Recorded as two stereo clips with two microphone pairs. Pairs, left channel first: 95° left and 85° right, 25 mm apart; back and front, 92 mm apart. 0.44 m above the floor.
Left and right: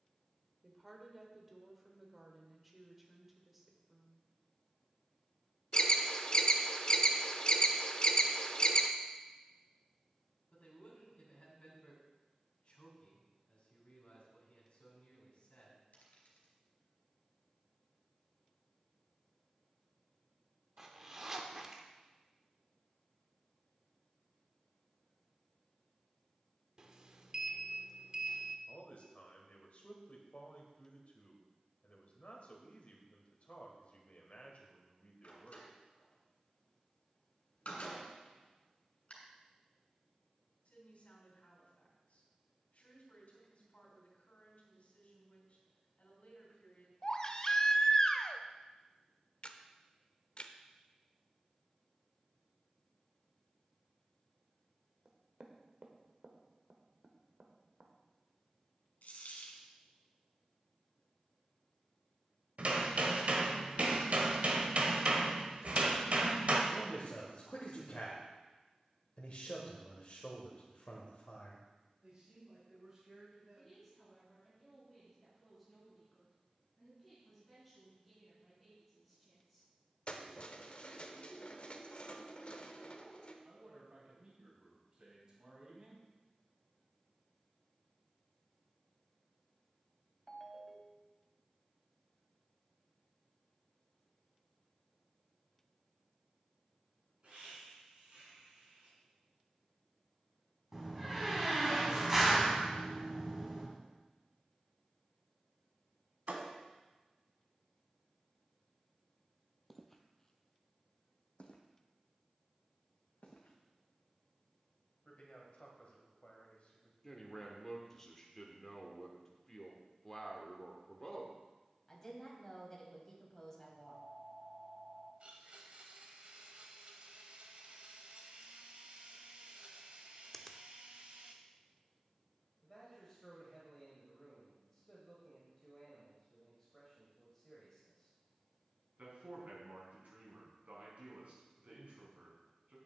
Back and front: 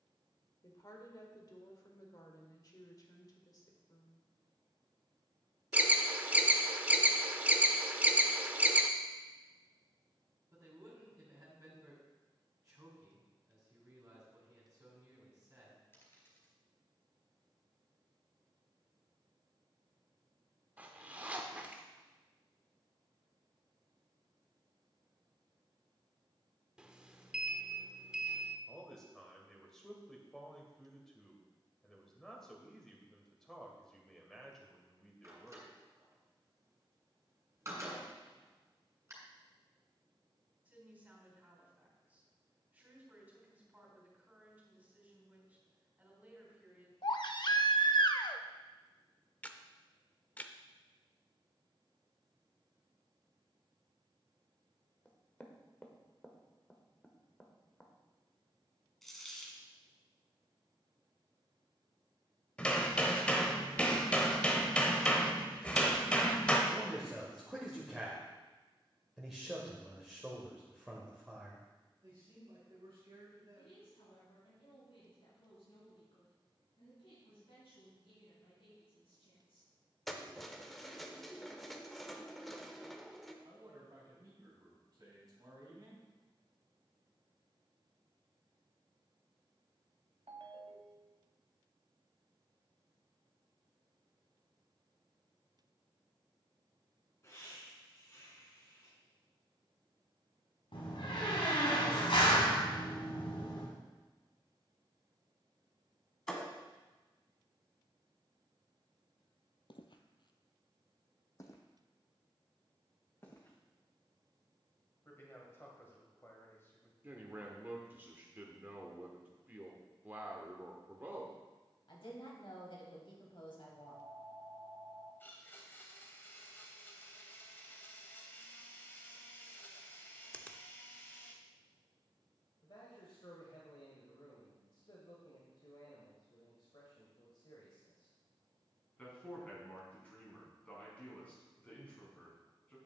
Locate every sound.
0.6 s a woman speaking: 165° right, 1.6 m
5.7 s an alarm: 65° left, 0.6 m
10.5 s a man speaking: 60° left, 2.5 m
15.9 s a dropped coin: 115° left, 3 m
20.8 s a zipper: 50° right, 0.9 m
26.8 s a sliding door: 75° right, 0.6 m
28.7 s a man speaking: 95° left, 1.8 m
35.2 s a door slam: 60° left, 2.5 m
40.6 s a woman speaking: 70° left, 3.5 m
47.0 s a baby crying: 155° left, 0.5 m
49.4 s a camera shutter: 115° left, 0.6 m
55.0 s knocking: 110° right, 1.2 m
59.0 s a dropped coin: 95° left, 1.6 m
62.6 s hammering: 105° right, 1.2 m
66.7 s a man speaking: 85° left, 1.4 m
72.0 s a man speaking: 25° right, 3 m
73.5 s a woman speaking: straight behind, 4.5 m
80.1 s keys jangling: 95° left, 0.8 m
83.5 s a man speaking: 40° right, 4 m
90.3 s a ringtone: 15° left, 0.8 m
97.2 s laughter: 125° right, 4 m
100.7 s a door slam: 160° right, 2 m
106.3 s a thud: 100° right, 1.4 m
109.7 s footsteps: 175° right, 0.8 m; by 113.6 s 115° left, 2.5 m
115.0 s a man speaking: 120° left, 1.9 m
117.0 s a man speaking: 35° left, 1.1 m
121.9 s a woman speaking: 165° left, 2.5 m
123.7 s a phone ringing: 55° right, 2.5 m
125.2 s a blender: 115° right, 1.3 m
130.3 s a finger snap: 140° left, 0.6 m
132.6 s a man speaking: 165° left, 1.6 m
139.0 s a man speaking: 105° right, 4 m